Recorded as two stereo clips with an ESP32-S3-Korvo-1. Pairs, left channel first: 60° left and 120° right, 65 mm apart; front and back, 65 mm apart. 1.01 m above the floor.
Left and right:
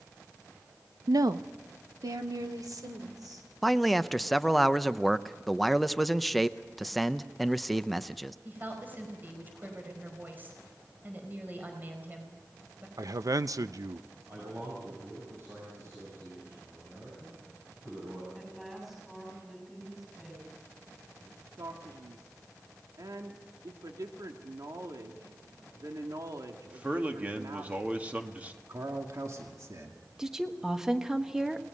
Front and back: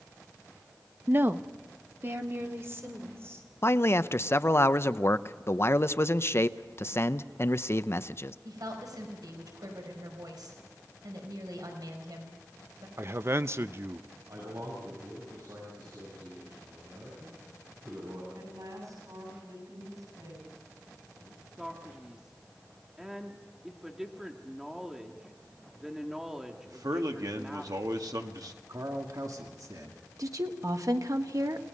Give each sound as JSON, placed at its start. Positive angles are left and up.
{"t": 1.1, "sound": "a woman speaking", "azimuth_deg": -125, "distance_m": 0.7}
{"t": 3.6, "sound": "a man speaking", "azimuth_deg": -30, "distance_m": 0.6}
{"t": 8.4, "sound": "a woman speaking", "azimuth_deg": 180, "distance_m": 4.5}
{"t": 13.0, "sound": "a man speaking", "azimuth_deg": -135, "distance_m": 0.7}
{"t": 14.3, "sound": "a man speaking", "azimuth_deg": -170, "distance_m": 8.0}
{"t": 18.3, "sound": "a woman speaking", "azimuth_deg": 155, "distance_m": 9.5}
{"t": 21.6, "sound": "a man speaking", "azimuth_deg": -100, "distance_m": 1.8}
{"t": 26.7, "sound": "a man speaking", "azimuth_deg": 175, "distance_m": 1.9}
{"t": 28.7, "sound": "a man speaking", "azimuth_deg": -155, "distance_m": 2.0}
{"t": 30.2, "sound": "a woman speaking", "azimuth_deg": 160, "distance_m": 1.4}